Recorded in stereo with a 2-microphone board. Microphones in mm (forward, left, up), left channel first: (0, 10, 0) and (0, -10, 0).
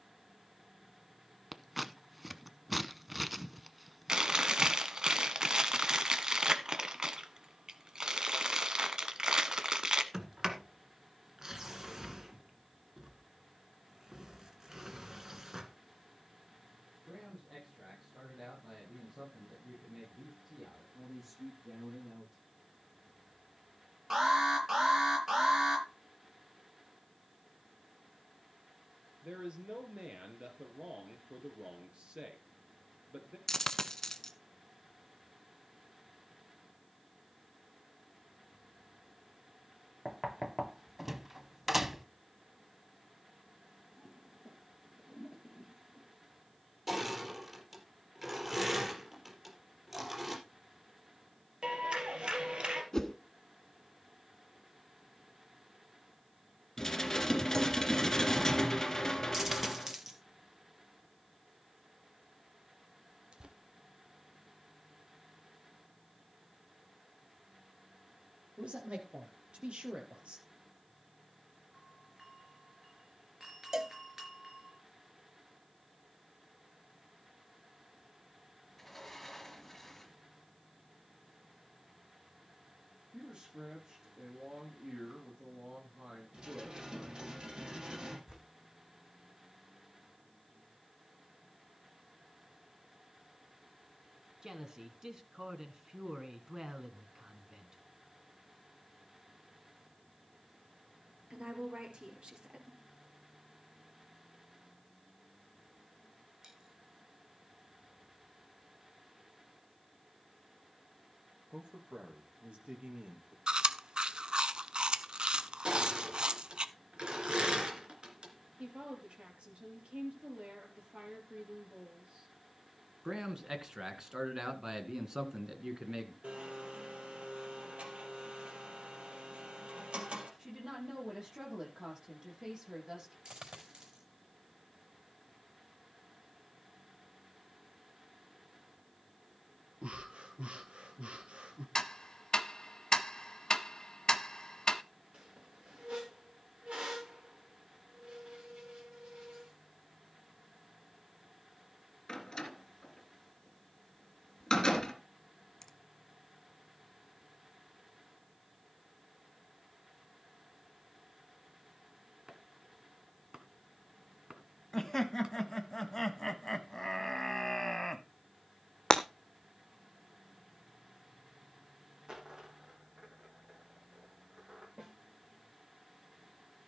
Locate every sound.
1.5 s scissors: 5° right (ahead or behind), 0.8 m
4.1 s chewing: 40° right (ahead or behind), 1.0 m
10.1 s a sliding door: 30° right (ahead or behind), 1.8 m
17.1 s a man speaking: 10° right (ahead or behind), 6.5 m
20.9 s a man speaking: 10° right (ahead or behind), 10 m
24.1 s an alarm: 30° right (ahead or behind), 5.5 m
29.2 s a man speaking: 60° right (ahead or behind), 3 m
33.5 s a dropped coin: 25° left (ahead or behind), 0.8 m
40.0 s knocking: 15° right (ahead or behind), 0.7 m
44.0 s a toilet flushing: 30° right (ahead or behind), 2.5 m
46.9 s crushing: 15° right (ahead or behind), 4 m
51.6 s a clap: 55° right (ahead or behind), 3 m
52.9 s a whoosh: 20° left (ahead or behind), 1.1 m
56.8 s dishes clattering: 25° left (ahead or behind), 1.6 m
59.3 s a dropped coin: 20° right (ahead or behind), 2.5 m
63.3 s tearing paper: 50° right (ahead or behind), 1.5 m
68.6 s a man speaking: 70° right (ahead or behind), 3.5 m
71.7 s a doorbell: 30° right (ahead or behind), 5 m
73.7 s a cowbell: 25° right (ahead or behind), 0.5 m
78.7 s a sliding door: 10° left (ahead or behind), 1.6 m
83.1 s a man speaking: 35° right (ahead or behind), 7 m
86.3 s dishes clattering: 45° right (ahead or behind), 6 m
88.3 s tearing paper: 40° right (ahead or behind), 6.5 m
94.4 s a man speaking: 30° right (ahead or behind), 2 m
101.3 s a woman speaking: 60° right (ahead or behind), 4.5 m
106.4 s a dropped coin: 35° right (ahead or behind), 4.5 m
111.5 s a man speaking: 70° right (ahead or behind), 4.5 m
113.5 s chewing: 55° right (ahead or behind), 0.7 m
115.7 s crushing: 55° right (ahead or behind), 3 m
118.6 s a woman speaking: 70° right (ahead or behind), 4.5 m
123.0 s a man speaking: 30° right (ahead or behind), 1.9 m
126.2 s a blender: 75° right (ahead or behind), 3 m
130.4 s a woman speaking: 30° right (ahead or behind), 10 m
133.2 s a dropped coin: 45° right (ahead or behind), 5 m
139.8 s breathing: 80° right, 2.0 m
141.8 s ticking: 35° left (ahead or behind), 0.9 m
145.1 s a squeak: 65° right (ahead or behind), 5 m
152.1 s a door slam: 40° left (ahead or behind), 2.5 m
155.6 s a finger snap: 20° left (ahead or behind), 1.0 m
162.3 s chopping: 45° right (ahead or behind), 1.9 m
164.7 s laughter: 20° left (ahead or behind), 1.1 m
168.9 s breaking glass: 45° left (ahead or behind), 1.1 m
172.1 s a dropped coin: 40° right (ahead or behind), 3.5 m
174.8 s a snare drum: 35° right (ahead or behind), 7.5 m